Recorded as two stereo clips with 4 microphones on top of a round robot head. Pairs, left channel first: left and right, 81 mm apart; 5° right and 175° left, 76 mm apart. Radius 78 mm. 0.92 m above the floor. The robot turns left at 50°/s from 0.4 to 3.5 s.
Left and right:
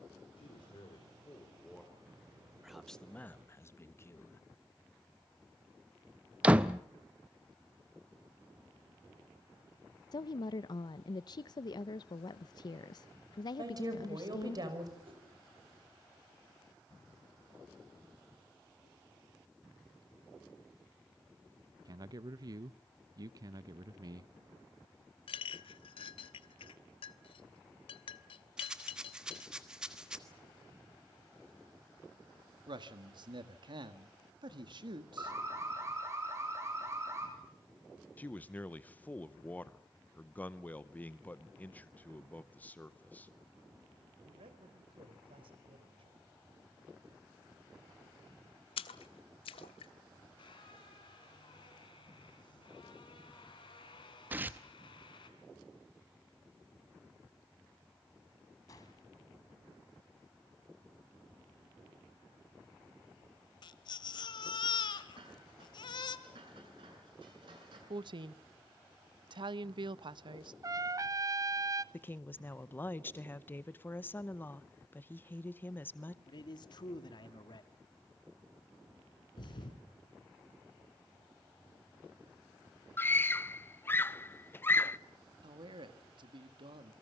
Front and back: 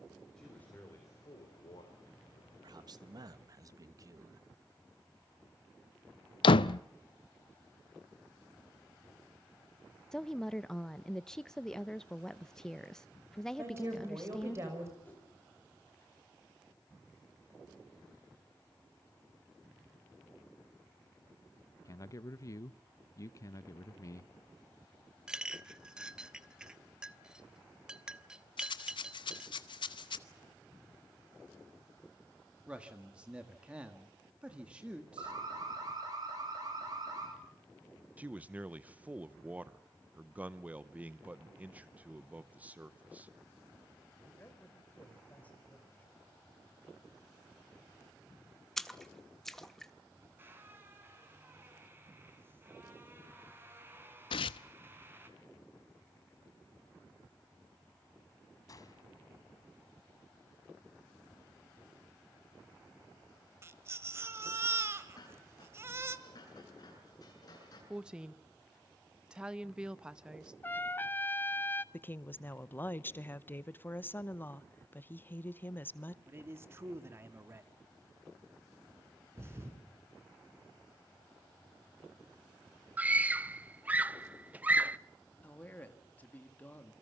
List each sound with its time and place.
0.4 s a man speaking: 75° left, 4 m; by 2.5 s 35° right, 4 m
2.6 s a man speaking: 175° right, 1.5 m; by 4.5 s 145° left, 1.5 m
6.4 s a door slam: 15° right, 0.6 m
10.1 s a woman speaking: 75° left, 0.6 m
13.6 s a woman speaking: 130° right, 5.5 m
15.0 s a whoosh: 75° right, 4.5 m
21.9 s a man speaking: 50° right, 0.6 m
25.3 s a clink: 95° left, 1.0 m
28.6 s a rattle: 10° right, 1.4 m
32.7 s a man speaking: 110° right, 1.7 m
35.2 s an alarm: 145° right, 7.5 m
38.2 s a man speaking: 130° left, 0.8 m
44.2 s a man speaking: 80° right, 4 m
48.8 s a splash: 80° left, 1.2 m
50.1 s a squeak: 110° left, 4.5 m
54.3 s tearing paper: 20° right, 0.7 m
58.7 s a gunshot: 35° left, 2.5 m
63.6 s a baby crying: 115° left, 1.5 m
65.2 s dishes clattering: 55° right, 7.5 m
67.9 s a woman speaking: 110° right, 0.7 m
70.6 s a trumpet: 65° right, 0.8 m
71.9 s a woman speaking: 40° left, 0.9 m
76.3 s a man speaking: 115° left, 2 m
79.4 s a thud: 115° left, 5.5 m
83.0 s a scream: 125° left, 0.6 m
85.4 s a man speaking: 80° right, 2 m